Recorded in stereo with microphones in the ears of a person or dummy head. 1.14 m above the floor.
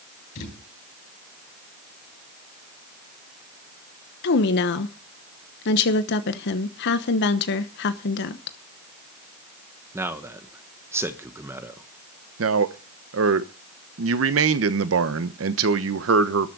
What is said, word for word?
Tell me now," and she looked up at him, half in banter, half in doubt. "Now then," said Cucumetto. "Now, er, you remained in the barn until you heard her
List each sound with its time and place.
0.3 s a thud: 45° left (ahead or behind), 7 m
4.2 s a woman speaking: 55° left (ahead or behind), 1.1 m
9.9 s a man speaking: 15° right (ahead or behind), 1.0 m
12.4 s a man speaking: 60° right (ahead or behind), 1.1 m